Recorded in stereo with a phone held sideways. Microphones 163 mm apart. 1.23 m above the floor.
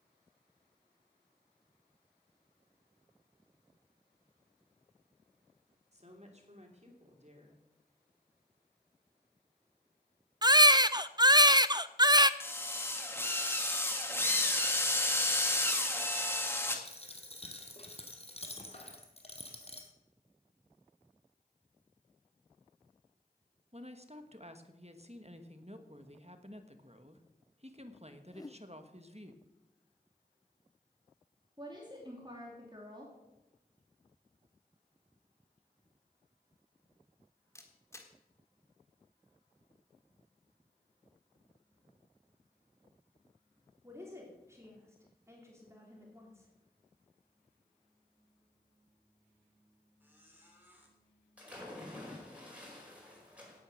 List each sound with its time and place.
5.9 s a woman speaking: 45° right (ahead or behind), 3 m
10.4 s a baby crying: 25° right (ahead or behind), 0.5 m
12.4 s a drill: 15° left (ahead or behind), 1.6 m
16.9 s a dropped coin: 40° left (ahead or behind), 2.0 m
23.7 s a woman speaking: 40° right (ahead or behind), 1.3 m
28.3 s a whoosh: 25° left (ahead or behind), 0.5 m
31.6 s a woman speaking: 25° right (ahead or behind), 2.5 m
37.5 s a camera shutter: 20° left (ahead or behind), 1.6 m
43.8 s a woman speaking: 15° right (ahead or behind), 2.5 m
50.0 s a squeak: 10° right (ahead or behind), 3 m
51.4 s a splash: 10° right (ahead or behind), 5 m